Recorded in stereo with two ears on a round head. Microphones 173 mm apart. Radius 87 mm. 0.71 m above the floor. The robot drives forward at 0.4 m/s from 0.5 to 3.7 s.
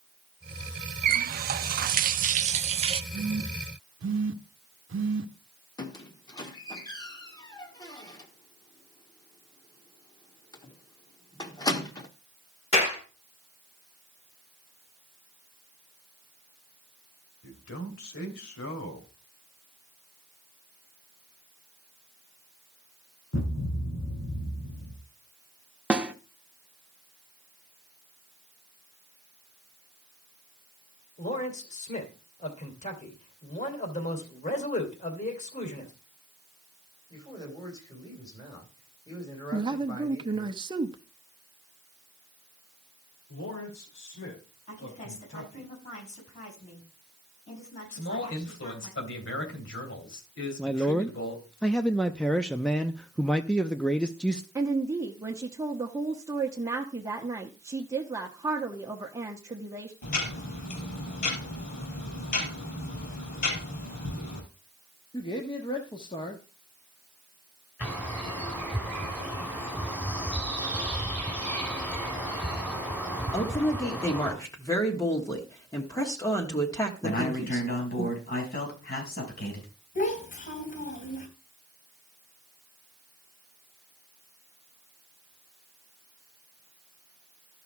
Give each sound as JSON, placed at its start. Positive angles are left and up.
{"t": 1.0, "sound": "a running tap", "side_deg": -45, "distance_m": 0.5}
{"t": 3.1, "sound": "a phone buzzing", "side_deg": -50, "distance_m": 0.9}
{"t": 5.8, "sound": "a squeak", "side_deg": 20, "distance_m": 1.3}
{"t": 12.7, "sound": "a clap", "side_deg": 35, "distance_m": 8.5}
{"t": 17.4, "sound": "a man speaking", "side_deg": 80, "distance_m": 3.0}
{"t": 23.3, "sound": "a thud", "side_deg": 70, "distance_m": 3.0}
{"t": 25.9, "sound": "a snare drum", "side_deg": -5, "distance_m": 0.7}
{"t": 31.2, "sound": "a man speaking", "side_deg": 40, "distance_m": 3.0}
{"t": 37.1, "sound": "a man speaking", "side_deg": 20, "distance_m": 4.0}
{"t": 39.5, "sound": "a man speaking", "side_deg": -25, "distance_m": 0.8}
{"t": 43.3, "sound": "a man speaking", "side_deg": 70, "distance_m": 3.5}
{"t": 44.7, "sound": "a woman speaking", "side_deg": 35, "distance_m": 6.0}
{"t": 47.9, "sound": "a man speaking", "side_deg": 65, "distance_m": 3.0}
{"t": 50.6, "sound": "a man speaking", "side_deg": 5, "distance_m": 0.5}
{"t": 54.5, "sound": "a woman speaking", "side_deg": -15, "distance_m": 1.1}
{"t": 60.0, "sound": "ticking", "side_deg": 45, "distance_m": 3.5}
{"t": 65.1, "sound": "a man speaking", "side_deg": 25, "distance_m": 1.1}
{"t": 67.8, "sound": "a bird", "side_deg": 10, "distance_m": 4.0}
{"t": 73.3, "sound": "a woman speaking", "side_deg": 15, "distance_m": 1.5}
{"t": 77.0, "sound": "a man speaking", "side_deg": 50, "distance_m": 5.0}
{"t": 80.0, "sound": "a child speaking", "side_deg": 40, "distance_m": 2.5}